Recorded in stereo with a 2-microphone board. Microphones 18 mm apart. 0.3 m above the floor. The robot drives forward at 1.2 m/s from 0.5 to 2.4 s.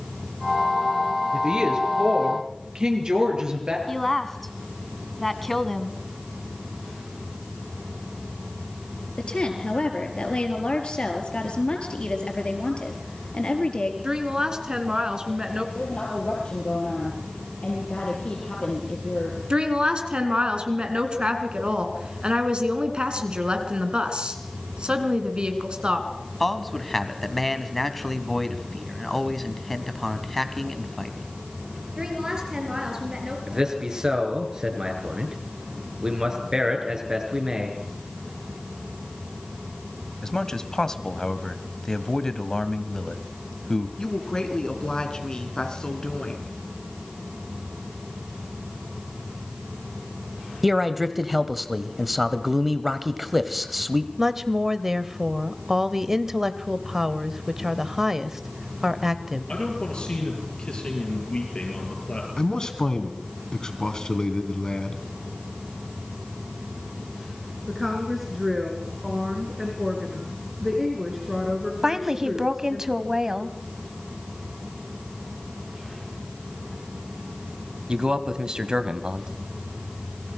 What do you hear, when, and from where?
1.3 s a woman speaking: 65° right (ahead or behind), 6 m; by 3.8 s 55° right (ahead or behind), 6.5 m
3.9 s a woman speaking: 15° left (ahead or behind), 2 m
9.2 s a woman speaking: 75° left (ahead or behind), 5 m
14.0 s a woman speaking: 45° right (ahead or behind), 4 m
15.8 s a woman speaking: 80° left, 6 m
19.5 s a woman speaking: 70° right (ahead or behind), 4 m
26.4 s a man speaking: 10° left (ahead or behind), 2.5 m
32.0 s a woman speaking: 40° right (ahead or behind), 5 m
33.5 s a man speaking: 45° right (ahead or behind), 6 m
40.2 s a man speaking: 35° left (ahead or behind), 1.6 m
44.0 s a woman speaking: 45° left (ahead or behind), 4 m
50.6 s a man speaking: 5° right (ahead or behind), 1.2 m
54.2 s a woman speaking: 20° right (ahead or behind), 1.3 m
59.5 s a man speaking: 75° left (ahead or behind), 7 m
62.4 s a man speaking: 45° left (ahead or behind), 3 m
67.7 s a woman speaking: 10° right (ahead or behind), 3.5 m
71.8 s a woman speaking: 30° right (ahead or behind), 1.7 m
77.9 s a man speaking: 50° right (ahead or behind), 1.7 m